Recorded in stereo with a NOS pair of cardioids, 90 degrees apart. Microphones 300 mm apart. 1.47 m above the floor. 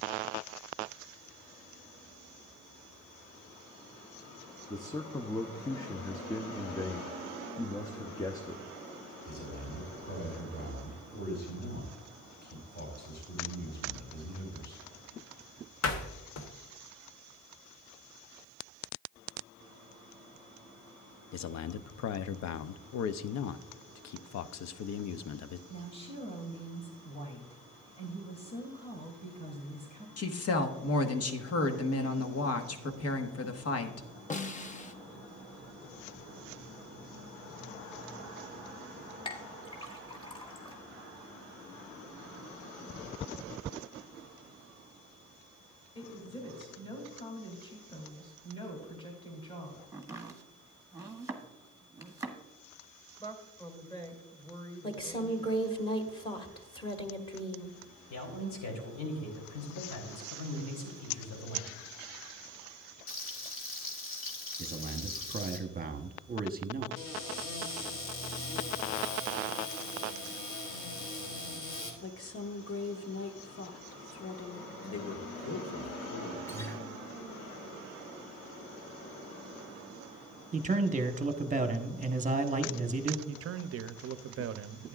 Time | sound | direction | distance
4.7 | a man speaking | 15° left | 0.6 m
9.2 | a man speaking | 35° left | 4 m
15.8 | a door slam | 60° left | 1.3 m
21.3 | a man speaking | 60° left | 0.6 m
25.7 | a woman speaking | 30° left | 3 m
30.2 | a woman speaking | 55° left | 1.3 m
34.3 | a snare drum | 25° left | 0.8 m
39.2 | a clink | 15° left | 1.6 m
46.0 | a woman speaking | 20° left | 3 m
49.9 | chopping | 10° right | 1.5 m
53.2 | a woman speaking | 15° left | 3 m
54.8 | a woman speaking | 15° left | 1.8 m
58.1 | a man speaking | 60° left | 3.5 m
63.1 | frying | 45° left | 2.0 m
64.6 | a man speaking | 30° right | 1.0 m
67.0 | a cupboard door | 55° left | 3.5 m
72.0 | a woman speaking | 50° left | 1.5 m
74.8 | a man speaking | 50° left | 1.7 m
76.5 | a guitar | 10° left | 0.9 m
80.5 | a man speaking | 25° right | 1.1 m
83.3 | a man speaking | 50° right | 0.6 m